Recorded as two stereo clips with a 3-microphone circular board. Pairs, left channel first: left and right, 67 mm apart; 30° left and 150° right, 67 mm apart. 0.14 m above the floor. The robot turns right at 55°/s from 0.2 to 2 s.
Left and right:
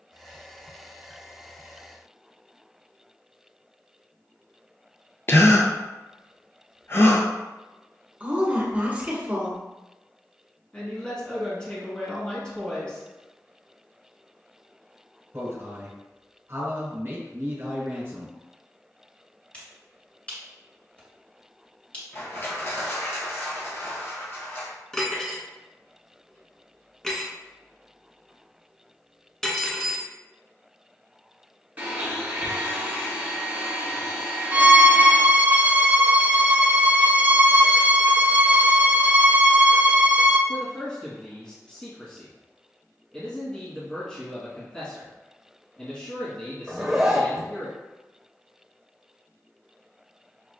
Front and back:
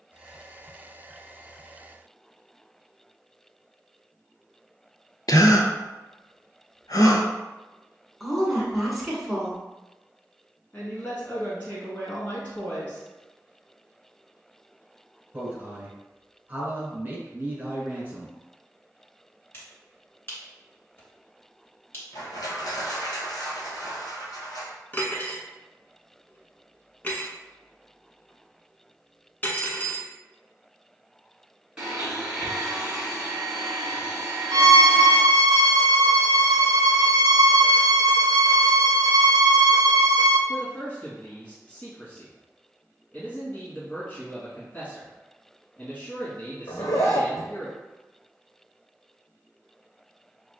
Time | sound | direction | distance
5.3 | a gasp | 45° left | 0.5 m
8.2 | a woman speaking | 60° right | 1.3 m
10.7 | a man speaking | 35° left | 1.2 m
15.3 | a man speaking | 100° right | 1.4 m
19.5 | a finger snap | 35° left | 1.5 m
22.1 | crushing | 40° left | 1.4 m
24.9 | cutlery clinking | 20° left | 0.9 m
31.8 | a blender | 95° right | 1.4 m
34.5 | a violin | 150° right | 0.6 m
40.5 | a man speaking | 35° left | 1.2 m
46.7 | a zipper | straight ahead | 1.1 m